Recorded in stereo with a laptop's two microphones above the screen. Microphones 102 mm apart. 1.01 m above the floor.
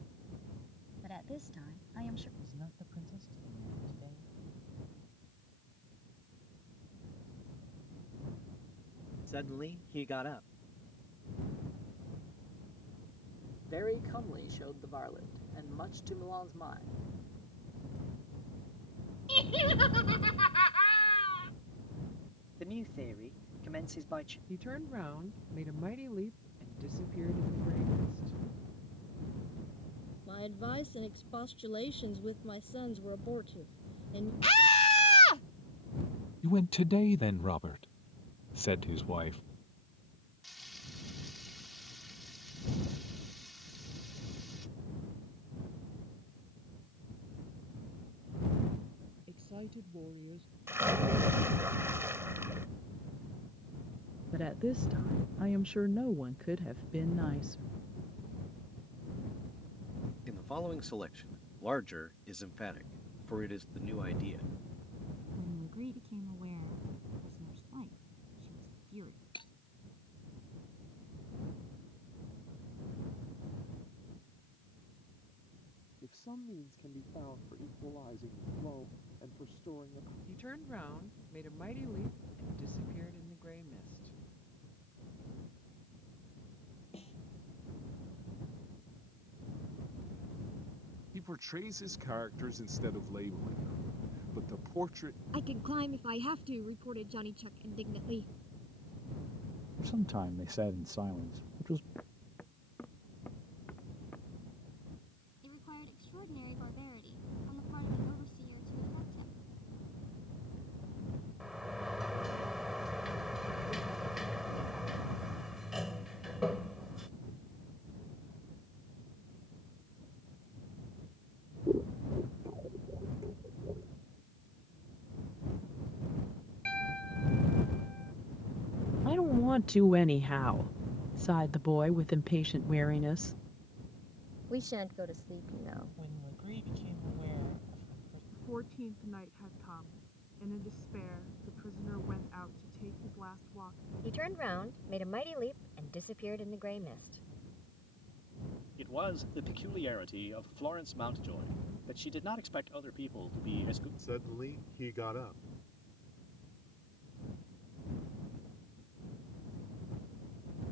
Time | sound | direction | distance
1.0 | a woman speaking | centre (ahead or behind) | ?
2.4 | a man speaking | 45° right (ahead or behind) | ?
9.3 | a man speaking | 20° left (ahead or behind) | ?
13.7 | a man speaking | 35° left (ahead or behind) | ?
19.3 | laughter | 65° left (ahead or behind) | ?
22.6 | a man speaking | 5° left (ahead or behind) | ?
24.5 | a woman speaking | 15° right (ahead or behind) | ?
30.3 | a woman speaking | 65° left (ahead or behind) | ?
34.4 | a scream | 70° left (ahead or behind) | ?
36.4 | a man speaking | 70° left (ahead or behind) | ?
40.4 | frying | centre (ahead or behind) | ?
49.3 | a woman speaking | 60° right (ahead or behind) | ?
50.7 | a splash | 25° right (ahead or behind) | ?
54.3 | a woman speaking | 10° right (ahead or behind) | ?
60.3 | a man speaking | 5° left (ahead or behind) | ?
65.4 | a woman speaking | 70° right (ahead or behind) | ?
69.3 | breaking glass | 50° left (ahead or behind) | ?
76.0 | a woman speaking | 70° left (ahead or behind) | ?
80.3 | a woman speaking | 15° left (ahead or behind) | ?
86.9 | a snare drum | 80° left | ?
91.1 | a man speaking | 30° right (ahead or behind) | ?
95.3 | a woman speaking | 65° right (ahead or behind) | ?
99.8 | a man speaking | 35° right (ahead or behind) | ?
102.0 | footsteps | 15° left (ahead or behind) | ?
105.4 | a woman speaking | 50° left (ahead or behind) | ?
111.4 | a sliding door | 5° right (ahead or behind) | ?
121.7 | scissors | 35° right (ahead or behind) | ?
126.7 | a piano | 10° left (ahead or behind) | ?
129.1 | a woman speaking | 5° left (ahead or behind) | ?
134.5 | a woman speaking | 35° right (ahead or behind) | ?
136.0 | a woman speaking | 80° right | ?
138.3 | a woman speaking | 5° left (ahead or behind) | ?
144.0 | a woman speaking | 15° left (ahead or behind) | ?
148.8 | a man speaking | 60° left (ahead or behind) | ?
154.0 | a man speaking | 30° left (ahead or behind) | ?